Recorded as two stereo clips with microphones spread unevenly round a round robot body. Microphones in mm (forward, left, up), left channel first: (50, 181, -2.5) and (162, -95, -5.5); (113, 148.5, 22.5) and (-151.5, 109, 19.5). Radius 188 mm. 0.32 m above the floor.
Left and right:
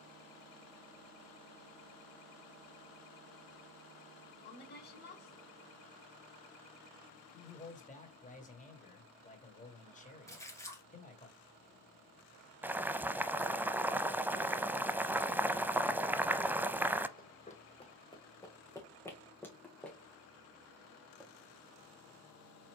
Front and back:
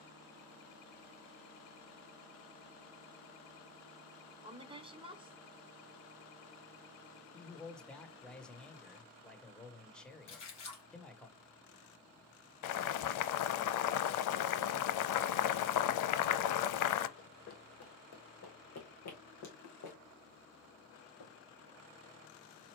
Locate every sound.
4.4 s a woman speaking: 135° left, 1.0 m
7.3 s a man speaking: 90° left, 1.0 m
10.3 s a splash: 30° left, 2.5 m
12.6 s boiling: 15° left, 0.5 m
17.2 s running footsteps: 50° left, 1.0 m; by 21.3 s 20° left, 3 m